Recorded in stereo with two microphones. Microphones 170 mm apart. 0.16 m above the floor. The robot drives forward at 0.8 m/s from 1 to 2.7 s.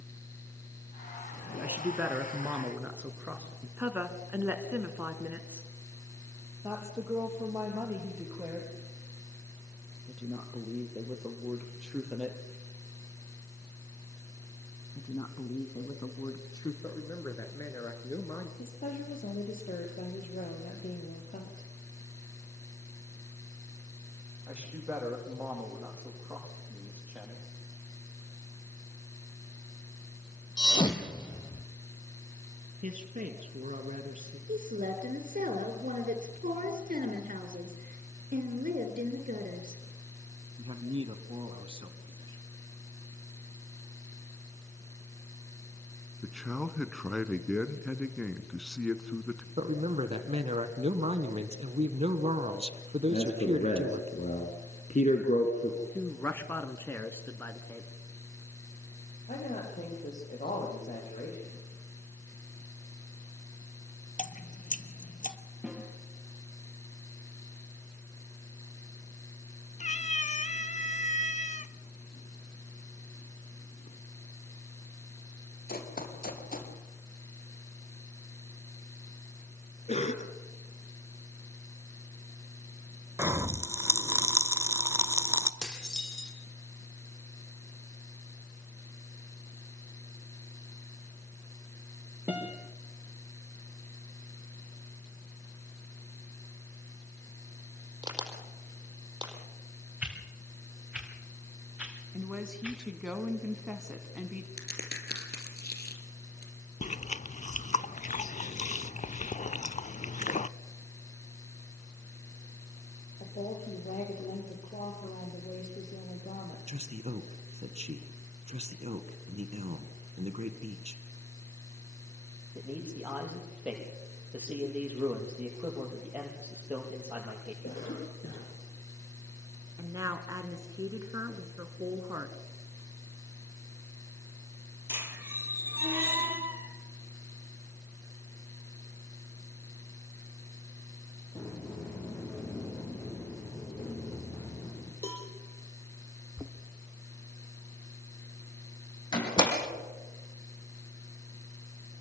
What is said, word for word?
I should be better if Mama were not so cross with me. Hover and let simmer five minutes. That's the girl for my money, he declared. I do not believe there was a word of truth in it. I do not believe there was a word of truth. But remember that men are at no mind. His pleasure was only disturbed by his roan not being well felt. I should do better if Mama were not so cross with me, Miss Channing. His face wore a rather sick. He slept in the cellar of one of its poorest tenement houses and lived in the gutters. We have need of all our self-image. The child had tried again and again to see it through the... T but remember that men erect no monuments and weave no laurels for those As who appear to do it. Well, Peter groped. Two rush-bottom chairs stood by the table. I do not think this at all an exaggeration. And was he to go and confess it and be... A bulky, ragged length of cloth around the waist was the only garment. Trust the oak, said she. Trust the oak and the elm and the great beech. It needs the eyes of faith to see in these ruins the equivalent of the edifices built inside my cave. And now Agnes hated her with her whole heart.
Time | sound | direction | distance
1.6 | a man speaking | 10° right (ahead or behind) | 2 m
3.8 | a woman speaking | 10° right (ahead or behind) | 2 m
6.6 | a woman speaking | 15° right (ahead or behind) | 5 m
10.1 | a woman speaking | centre (ahead or behind) | 4 m
14.9 | a woman speaking | 25° left (ahead or behind) | 1.3 m
16.8 | a man speaking | 20° left (ahead or behind) | 2.5 m
18.6 | a woman speaking | 55° left (ahead or behind) | 5 m
24.5 | a man speaking | 10° right (ahead or behind) | 7.5 m
30.6 | a thud | 25° left (ahead or behind) | 1.9 m
32.8 | a man speaking | 50° right (ahead or behind) | 2.0 m
34.5 | a woman speaking | 50° right (ahead or behind) | 2.5 m
40.6 | a man speaking | 30° right (ahead or behind) | 1.7 m
46.2 | a man speaking | centre (ahead or behind) | 1.2 m
49.6 | a man speaking | 35° right (ahead or behind) | 1.9 m
53.1 | a man speaking | 45° left (ahead or behind) | 2 m
56.0 | a man speaking | 15° left (ahead or behind) | 1.6 m
59.3 | a man speaking | 50° left (ahead or behind) | 8 m
64.2 | dripping | 50° left (ahead or behind) | 1.3 m
65.6 | a snare drum | 5° right (ahead or behind) | 10 m
69.8 | a cat meowing | 45° left (ahead or behind) | 0.8 m
75.7 | running footsteps | 65° left (ahead or behind) | 4 m
79.9 | a cough | 45° left (ahead or behind) | 2 m
83.2 | a pop | 15° right (ahead or behind) | 0.7 m
85.6 | dishes clattering | centre (ahead or behind) | 4.5 m
92.3 | a guitar | 10° right (ahead or behind) | 6 m
98.0 | a crack | 25° right (ahead or behind) | 5 m
100.0 | a whoosh | 5° right (ahead or behind) | 4 m
102.1 | a woman speaking | 5° right (ahead or behind) | 1.7 m
104.6 | a crack | 70° left (ahead or behind) | 3 m
106.8 | chewing | 45° left (ahead or behind) | 0.5 m
113.2 | a woman speaking | 50° left (ahead or behind) | 6 m
116.7 | a man speaking | 40° right (ahead or behind) | 1.8 m
122.5 | a man speaking | 10° right (ahead or behind) | 6 m
127.6 | a cough | 65° left (ahead or behind) | 7.5 m
129.8 | a woman speaking | 20° right (ahead or behind) | 2 m
134.9 | a squeak | 15° right (ahead or behind) | 2 m
141.3 | a sliding door | 15° left (ahead or behind) | 5.5 m
145.0 | a cowbell | 15° left (ahead or behind) | 4.5 m
146.4 | knocking | centre (ahead or behind) | 0.9 m
149.1 | a door slam | 25° left (ahead or behind) | 6 m